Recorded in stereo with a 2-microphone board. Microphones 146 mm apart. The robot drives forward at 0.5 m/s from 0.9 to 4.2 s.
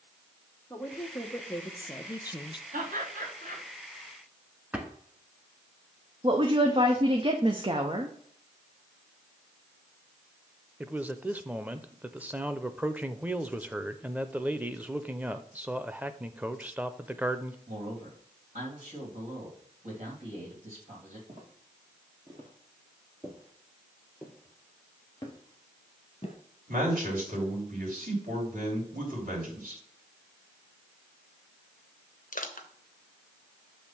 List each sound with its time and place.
0.7 s a woman speaking: 15° left (ahead or behind), 1.2 m; by 2.6 s 35° left (ahead or behind), 0.5 m
2.7 s laughter: 80° right, 1.4 m; by 3.6 s 65° right (ahead or behind), 1.4 m
4.7 s a drawer: 10° right (ahead or behind), 1.2 m
6.2 s a woman speaking: 40° right (ahead or behind), 0.7 m
10.8 s a man speaking: 10° right (ahead or behind), 0.5 m
17.7 s a man speaking: 65° right (ahead or behind), 2.5 m
21.3 s footsteps: 50° right (ahead or behind), 2.5 m; by 26.4 s 40° left (ahead or behind), 2 m
26.7 s a man speaking: 80° right, 3.5 m
32.3 s crushing: 75° left (ahead or behind), 0.7 m